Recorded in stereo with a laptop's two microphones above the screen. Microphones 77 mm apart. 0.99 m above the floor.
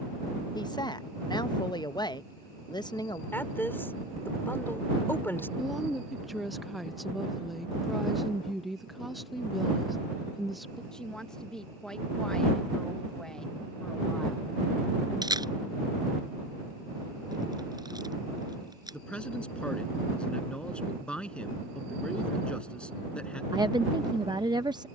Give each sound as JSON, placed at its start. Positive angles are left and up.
{"t": 0.6, "sound": "a woman speaking", "side_deg": 70}
{"t": 3.3, "sound": "a woman speaking", "side_deg": 25}
{"t": 5.6, "sound": "a woman speaking", "side_deg": 0}
{"t": 10.9, "sound": "a woman speaking", "side_deg": 10}
{"t": 15.2, "sound": "a camera shutter", "side_deg": -65}
{"t": 18.9, "sound": "a man speaking", "side_deg": 15}
{"t": 23.5, "sound": "a woman speaking", "side_deg": -65}